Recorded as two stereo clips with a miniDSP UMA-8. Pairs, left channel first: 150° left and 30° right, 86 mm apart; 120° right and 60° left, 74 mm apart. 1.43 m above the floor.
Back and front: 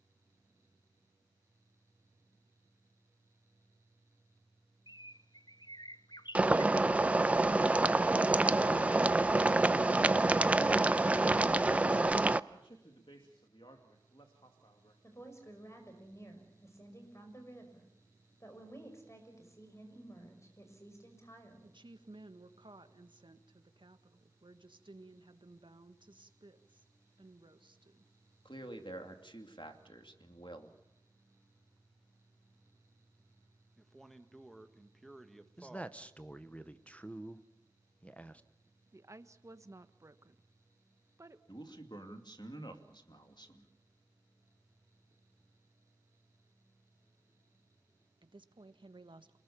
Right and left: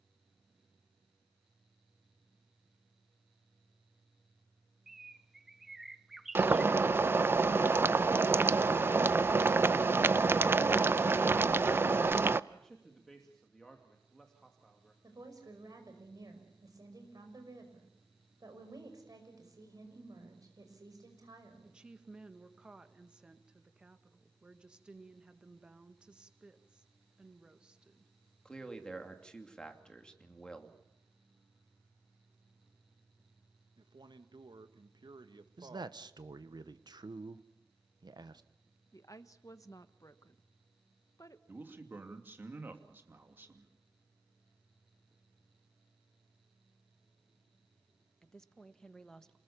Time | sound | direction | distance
4.9 | a bird | 145° left | 0.7 m
6.3 | boiling | 30° left | 0.5 m
12.5 | a man speaking | 155° left | 2.5 m
15.0 | a woman speaking | 95° left | 6 m
21.6 | a woman speaking | 15° right | 1.7 m
28.4 | a man speaking | 160° left | 2.5 m
33.8 | a man speaking | 65° left | 1.8 m
35.6 | a man speaking | 75° left | 1.3 m
38.9 | a woman speaking | 80° right | 1.1 m
41.5 | a man speaking | 125° left | 2.5 m
48.2 | a woman speaking | 40° right | 1.3 m